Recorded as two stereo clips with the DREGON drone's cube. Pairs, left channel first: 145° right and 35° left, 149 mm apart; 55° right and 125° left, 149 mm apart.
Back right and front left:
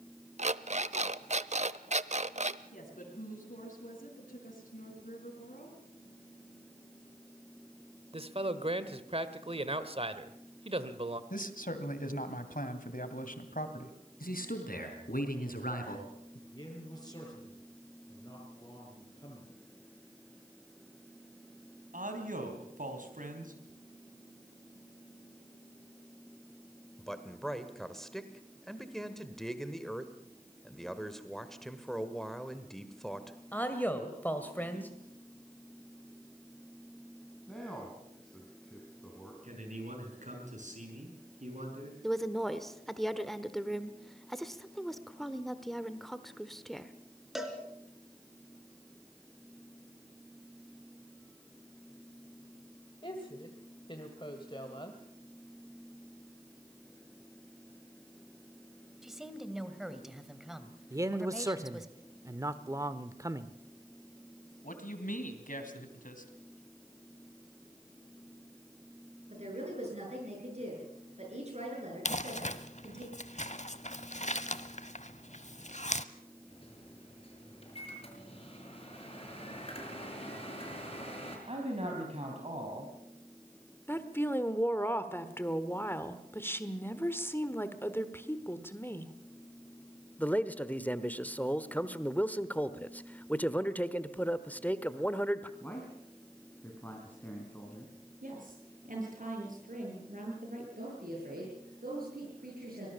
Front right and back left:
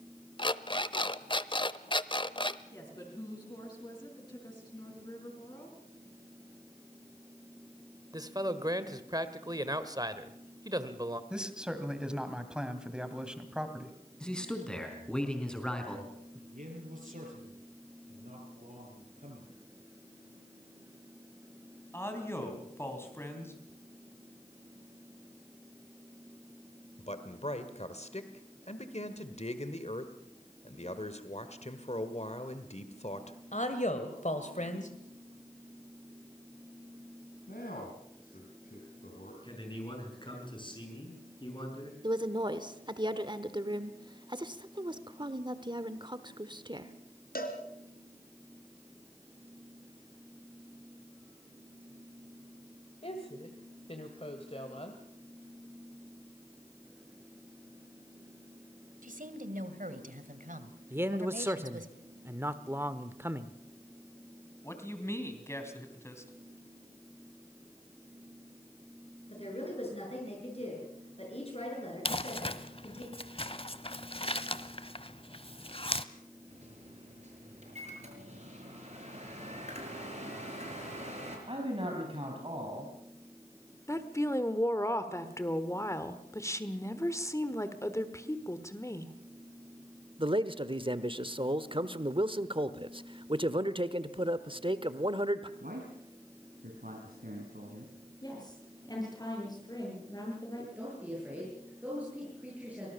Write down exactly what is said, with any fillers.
Yes, but whose horse was it that took us to North Riverhall? This fellow Grant is practically an outsider. He doesn't belong. This certainly is not my plan for the abolition of property. As he stood there, waiting his arrival, the end was certain, and not long in coming. Adio, false friends. Button Bright got a stick and began to dig in the earth, and the others watched him for a while in deep thought. Adio, false friends. Now, the work. Can anyone have come to see me? He wondered. There was a noise at the other end of the room, as if something was crawling up the iron corkscrew stair. If it, interposed Ella. She seemed in no hurry to have him come. The end was certain, was... and not long in coming. What do you mean? Gasped the hypnotist. That there really was nothing they could do, but each write a letter to say, complete. I do not recount all. That feeling wore off after a while, but she never seemed like other people to me. The latest of these ambitious souls comes from the Wilson coal pits, which have undertaken to put up a stake of one hundred... Mike? replied the staring soldier. Yes, and tying a string round the right. Don't be afraid. Those weak creatures have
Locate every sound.
0.4 s an alarm clock: straight ahead, 0.6 m
2.7 s a woman speaking: 115° right, 4.5 m
8.1 s a man speaking: 70° left, 1.4 m
11.3 s a man speaking: 150° right, 2.5 m
14.2 s a man speaking: 140° right, 4 m
16.5 s a man speaking: 150° left, 6.5 m
21.9 s a man speaking: 15° left, 4 m
27.0 s a man speaking: 60° right, 1.5 m
33.5 s a man speaking: 70° right, 1.9 m
37.5 s a man speaking: 60° right, 4.5 m
39.4 s a man speaking: straight ahead, 6 m
42.0 s a woman speaking: 130° left, 1.0 m
47.4 s a cowbell: 55° right, 2.5 m
53.0 s a woman speaking: 95° right, 1.6 m
59.0 s a woman speaking: 120° left, 1.9 m
60.9 s a man speaking: 70° left, 0.8 m
64.6 s a man speaking: 125° right, 3 m
69.3 s a woman speaking: 10° right, 8 m
72.0 s crumpling: 105° right, 0.7 m
76.5 s a microwave: 160° left, 7 m
81.5 s a man speaking: 75° left, 3.5 m
83.9 s a woman speaking: 95° right, 1.4 m
90.2 s a man speaking: 140° left, 1.0 m
95.6 s a man speaking: 135° left, 3.5 m
98.2 s a woman speaking: 10° left, 8.5 m
100.8 s a woman speaking: 45° left, 9 m